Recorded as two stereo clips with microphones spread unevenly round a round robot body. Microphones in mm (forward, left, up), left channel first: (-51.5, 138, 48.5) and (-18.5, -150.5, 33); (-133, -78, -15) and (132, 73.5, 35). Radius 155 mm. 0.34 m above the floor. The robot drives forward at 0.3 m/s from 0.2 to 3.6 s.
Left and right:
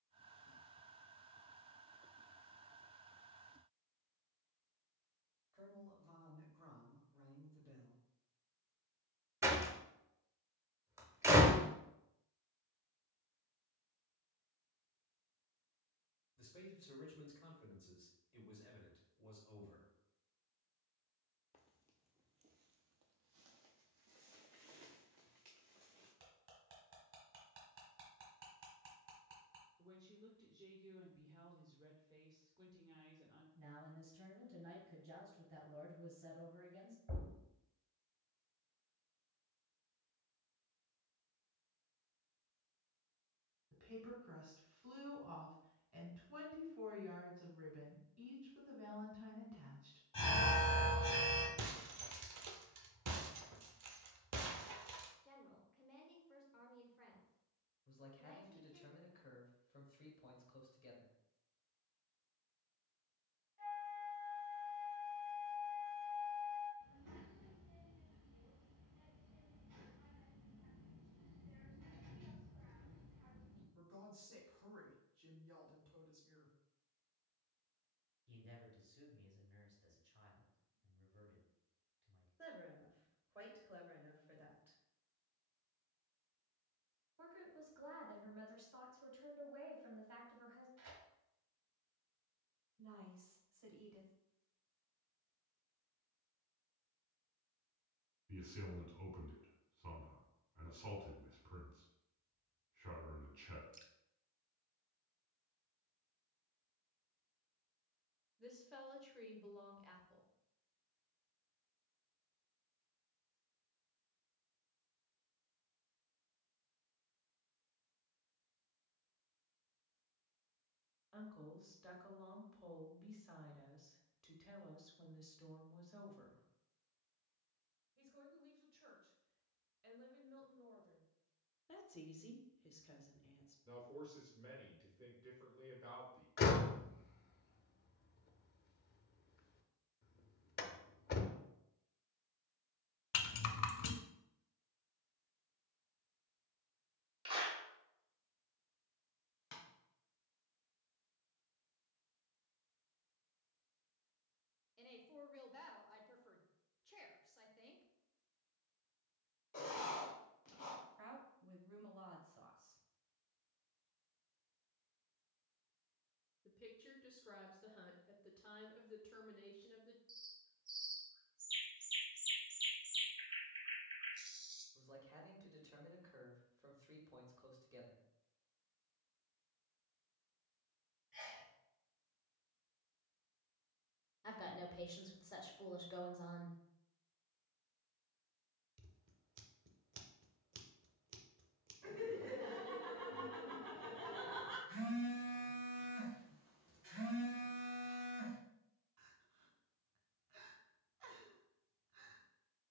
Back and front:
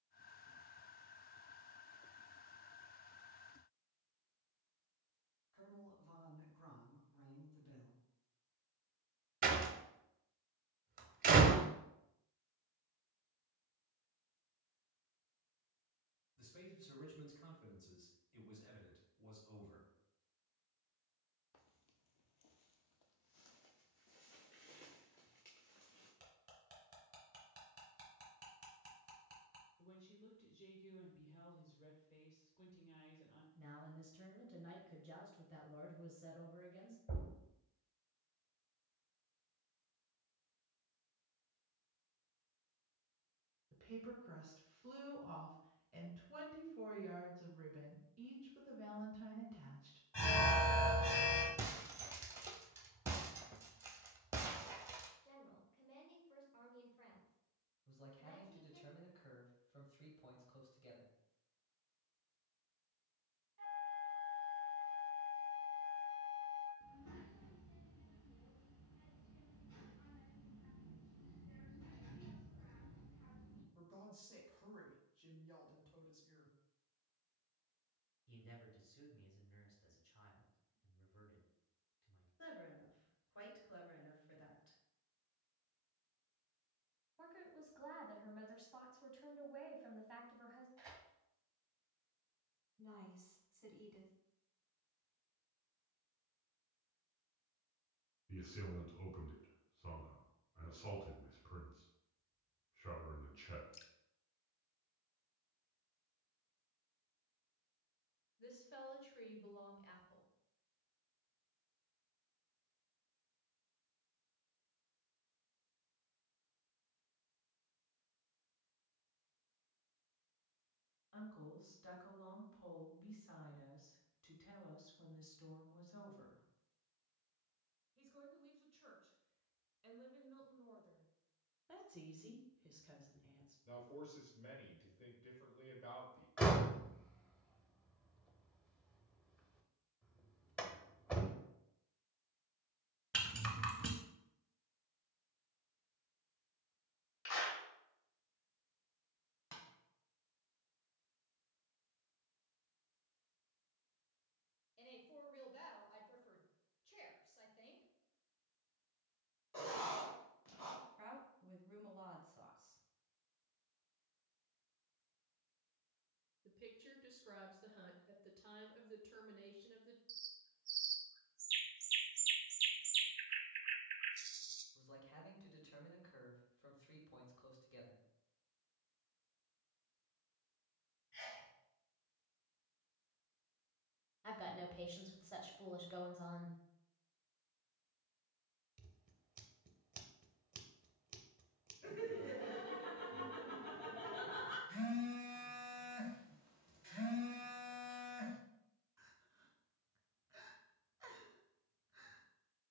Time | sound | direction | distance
5.5 | a man speaking | 160° right | 1.9 m
9.4 | a door slam | 20° right | 0.6 m
16.4 | a man speaking | 165° left | 2 m
21.5 | footsteps | 160° left | 0.8 m
26.2 | cutlery clinking | 40° right | 1.4 m
29.8 | a woman speaking | 140° right | 0.9 m
33.5 | a man speaking | 40° right | 1.4 m
37.1 | a thud | 80° right | 2.5 m
43.7 | a woman speaking | 40° right | 1.5 m
50.1 | an alarm | 155° left | 1.8 m
51.6 | breaking glass | 45° right | 0.7 m
55.2 | a woman speaking | 165° right | 1.3 m
57.9 | a man speaking | 150° left | 1.5 m
63.6 | a flute | 40° right | 1.1 m
66.8 | a child speaking | 70° right | 2 m
73.8 | a woman speaking | 85° right | 2.5 m
78.3 | a man speaking | 115° right | 2.0 m
82.4 | a woman speaking | 160° right | 2 m
87.2 | a woman speaking | 60° right | 2.0 m
90.8 | tearing paper | 55° right | 1.1 m
92.8 | a woman speaking | 55° right | 1.5 m
98.3 | a man speaking | 75° right | 2.5 m
103.7 | dripping | 145° right | 0.6 m
108.4 | a woman speaking | 170° right | 1.2 m
121.1 | a woman speaking | 170° right | 1.7 m
128.0 | a woman speaking | 45° right | 1.1 m
131.7 | a woman speaking | 135° left | 0.8 m
133.7 | a man speaking | 140° right | 1.5 m
136.4 | a door slam | 140° left | 0.6 m
143.1 | a rattle | 120° left | 0.6 m
147.2 | a clap | 145° right | 1.1 m
149.5 | tapping | 140° left | 1.7 m
154.8 | a woman speaking | 170° right | 1.1 m
159.5 | writing | 145° left | 1.7 m
161.0 | a woman speaking | 50° right | 1.4 m
166.4 | a woman speaking | 10° left | 1.2 m
170.1 | a bird | 10° right | 0.6 m
174.8 | a man speaking | 155° right | 1.3 m
181.1 | a sneeze | 170° right | 2.0 m
184.2 | a woman speaking | 160° left | 1.0 m
188.8 | scissors | 40° right | 0.6 m
191.8 | laughter | 85° right | 2.5 m
194.7 | a phone buzzing | 95° right | 2 m
199.0 | crying | 50° right | 0.7 m